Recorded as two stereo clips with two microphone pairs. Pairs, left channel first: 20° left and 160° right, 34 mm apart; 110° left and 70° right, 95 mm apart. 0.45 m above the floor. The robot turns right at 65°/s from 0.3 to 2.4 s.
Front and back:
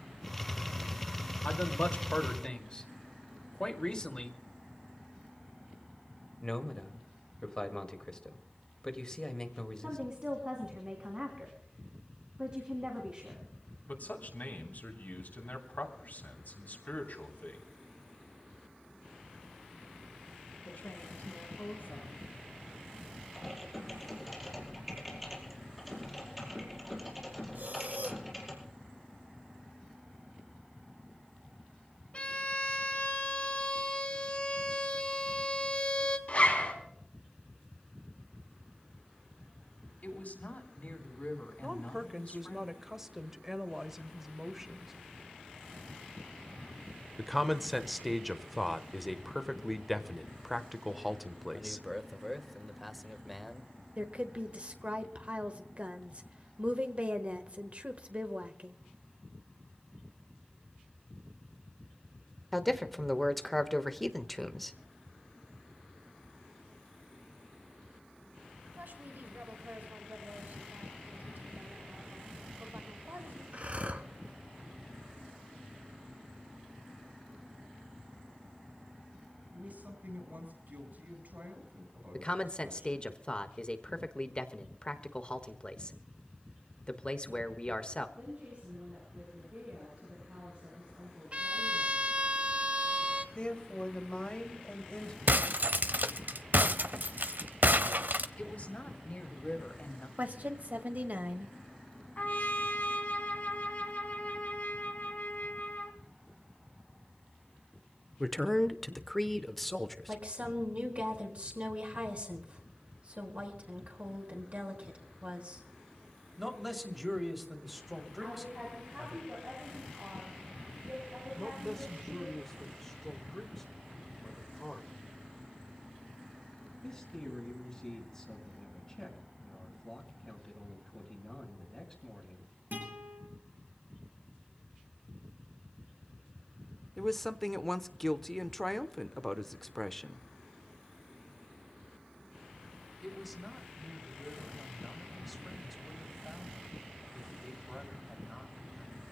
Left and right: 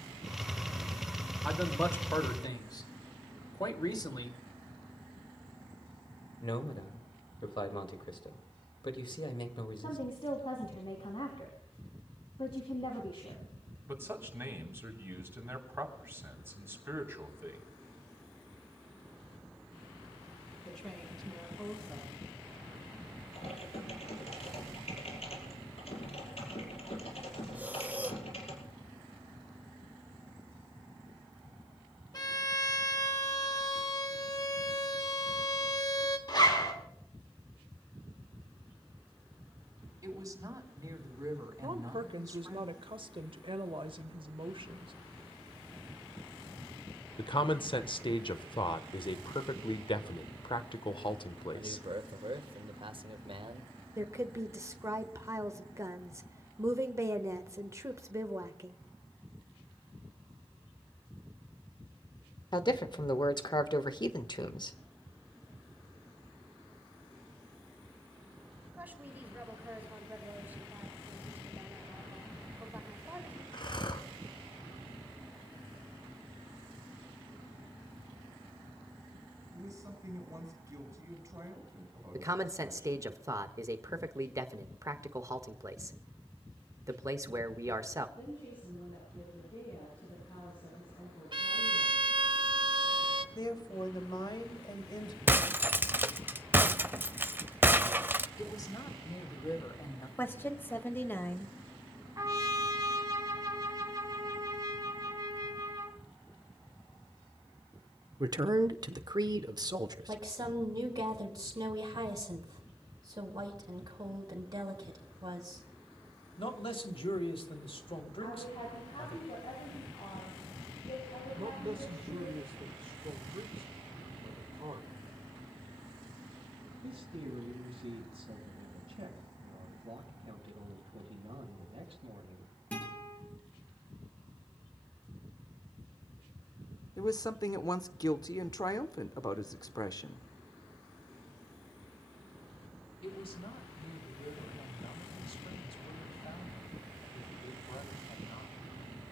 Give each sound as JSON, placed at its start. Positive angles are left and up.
{"t": 1.4, "sound": "a man speaking", "azimuth_deg": 15, "distance_m": 1.8}
{"t": 6.4, "sound": "a man speaking", "azimuth_deg": 85, "distance_m": 1.9}
{"t": 9.8, "sound": "a woman speaking", "azimuth_deg": 135, "distance_m": 3.0}
{"t": 13.9, "sound": "a man speaking", "azimuth_deg": -5, "distance_m": 3.0}
{"t": 20.6, "sound": "a woman speaking", "azimuth_deg": 25, "distance_m": 4.0}
{"t": 23.3, "sound": "typing on a keyboard", "azimuth_deg": 110, "distance_m": 5.0}
{"t": 27.6, "sound": "breathing", "azimuth_deg": -145, "distance_m": 0.8}
{"t": 32.1, "sound": "a violin", "azimuth_deg": 65, "distance_m": 2.0}
{"t": 36.3, "sound": "a zipper", "azimuth_deg": 65, "distance_m": 4.0}
{"t": 40.0, "sound": "a woman speaking", "azimuth_deg": -20, "distance_m": 3.5}
{"t": 41.6, "sound": "a woman speaking", "azimuth_deg": -85, "distance_m": 1.5}
{"t": 47.2, "sound": "a man speaking", "azimuth_deg": 110, "distance_m": 1.1}
{"t": 51.5, "sound": "a man speaking", "azimuth_deg": -75, "distance_m": 1.3}
{"t": 54.0, "sound": "a woman speaking", "azimuth_deg": -125, "distance_m": 1.3}
{"t": 62.5, "sound": "a man speaking", "azimuth_deg": 105, "distance_m": 1.3}
{"t": 68.7, "sound": "a woman speaking", "azimuth_deg": -145, "distance_m": 3.5}
{"t": 73.5, "sound": "breathing", "azimuth_deg": 150, "distance_m": 0.9}
{"t": 79.5, "sound": "a woman speaking", "azimuth_deg": -130, "distance_m": 8.0}
{"t": 82.1, "sound": "a man speaking", "azimuth_deg": -30, "distance_m": 1.4}
{"t": 88.2, "sound": "a woman speaking", "azimuth_deg": 145, "distance_m": 9.0}
{"t": 91.3, "sound": "a violin", "azimuth_deg": -105, "distance_m": 0.9}
{"t": 93.3, "sound": "a woman speaking", "azimuth_deg": 75, "distance_m": 2.0}
{"t": 95.3, "sound": "breaking glass", "azimuth_deg": -140, "distance_m": 0.7}
{"t": 98.4, "sound": "a woman speaking", "azimuth_deg": 60, "distance_m": 2.5}
{"t": 100.2, "sound": "a woman speaking", "azimuth_deg": 175, "distance_m": 1.8}
{"t": 102.2, "sound": "a trumpet", "azimuth_deg": -15, "distance_m": 1.9}
{"t": 108.2, "sound": "a man speaking", "azimuth_deg": -65, "distance_m": 0.9}
{"t": 110.1, "sound": "a woman speaking", "azimuth_deg": -120, "distance_m": 3.5}
{"t": 116.4, "sound": "a man speaking", "azimuth_deg": 115, "distance_m": 2.5}
{"t": 118.2, "sound": "a woman speaking", "azimuth_deg": 135, "distance_m": 7.0}
{"t": 121.3, "sound": "a man speaking", "azimuth_deg": -60, "distance_m": 1.5}
{"t": 126.8, "sound": "a man speaking", "azimuth_deg": -50, "distance_m": 2.5}
{"t": 132.7, "sound": "a guitar", "azimuth_deg": -175, "distance_m": 8.5}
{"t": 137.0, "sound": "a woman speaking", "azimuth_deg": 95, "distance_m": 0.9}
{"t": 143.0, "sound": "a woman speaking", "azimuth_deg": 110, "distance_m": 2.5}